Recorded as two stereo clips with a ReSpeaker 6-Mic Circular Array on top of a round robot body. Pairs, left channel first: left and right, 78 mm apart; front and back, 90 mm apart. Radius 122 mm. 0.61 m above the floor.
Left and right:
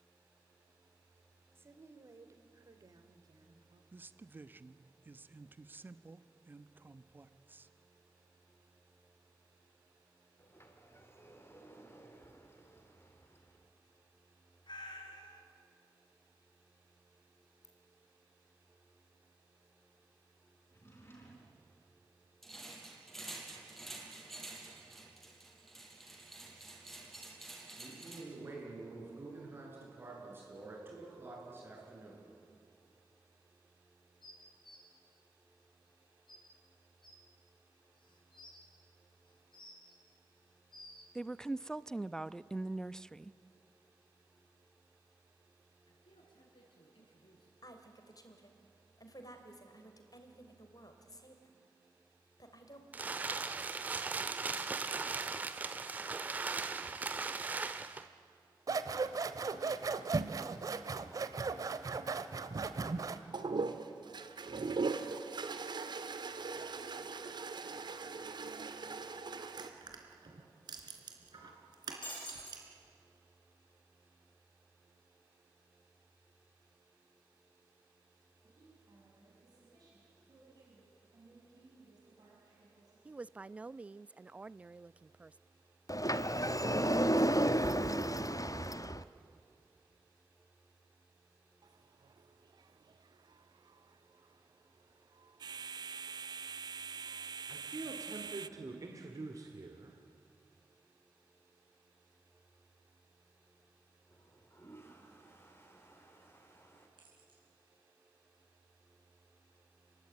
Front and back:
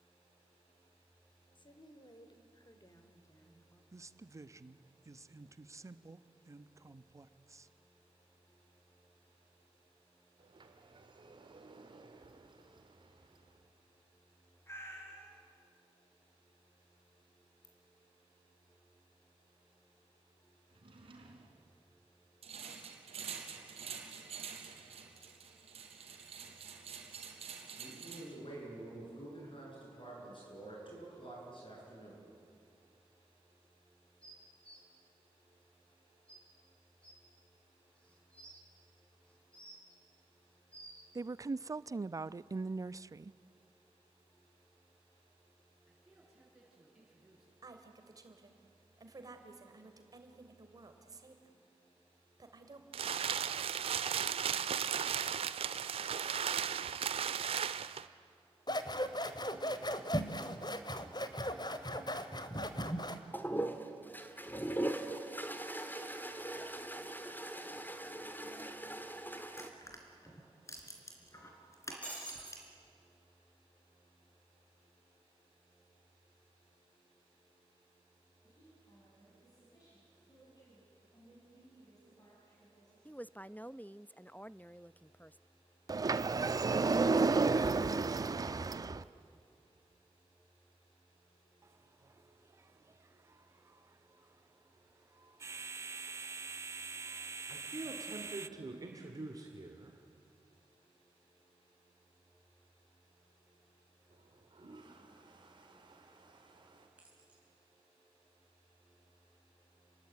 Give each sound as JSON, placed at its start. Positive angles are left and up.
{"t": 1.6, "sound": "a woman speaking", "azimuth_deg": -30, "distance_m": 2.0}
{"t": 3.9, "sound": "a man speaking", "azimuth_deg": -145, "distance_m": 1.1}
{"t": 10.4, "sound": "a sliding door", "azimuth_deg": 150, "distance_m": 2.0}
{"t": 14.7, "sound": "a cat meowing", "azimuth_deg": 65, "distance_m": 2.5}
{"t": 17.6, "sound": "a ringtone", "azimuth_deg": 45, "distance_m": 4.0}
{"t": 20.7, "sound": "a drawer", "azimuth_deg": 150, "distance_m": 4.0}
{"t": 22.4, "sound": "a rattle", "azimuth_deg": 180, "distance_m": 3.5}
{"t": 27.8, "sound": "a man speaking", "azimuth_deg": -30, "distance_m": 9.5}
{"t": 34.2, "sound": "dishes clattering", "azimuth_deg": 75, "distance_m": 4.0}
{"t": 41.1, "sound": "a woman speaking", "azimuth_deg": 165, "distance_m": 0.6}
{"t": 45.9, "sound": "a man speaking", "azimuth_deg": 95, "distance_m": 8.5}
{"t": 47.6, "sound": "a woman speaking", "azimuth_deg": 130, "distance_m": 2.5}
{"t": 52.9, "sound": "crumpling", "azimuth_deg": -160, "distance_m": 0.5}
{"t": 58.7, "sound": "scissors", "azimuth_deg": -45, "distance_m": 1.0}
{"t": 63.3, "sound": "a toilet flushing", "azimuth_deg": -70, "distance_m": 1.6}
{"t": 69.6, "sound": "crushing", "azimuth_deg": -60, "distance_m": 3.5}
{"t": 72.0, "sound": "breaking glass", "azimuth_deg": 75, "distance_m": 9.0}
{"t": 78.4, "sound": "a woman speaking", "azimuth_deg": -50, "distance_m": 7.0}
{"t": 83.0, "sound": "a woman speaking", "azimuth_deg": -45, "distance_m": 0.6}
{"t": 85.9, "sound": "a sliding door", "azimuth_deg": 130, "distance_m": 0.7}
{"t": 91.6, "sound": "a bell", "azimuth_deg": -120, "distance_m": 0.6}
{"t": 97.5, "sound": "a man speaking", "azimuth_deg": -135, "distance_m": 2.5}
{"t": 104.1, "sound": "a toilet flushing", "azimuth_deg": 150, "distance_m": 3.0}
{"t": 107.0, "sound": "keys jangling", "azimuth_deg": -105, "distance_m": 7.5}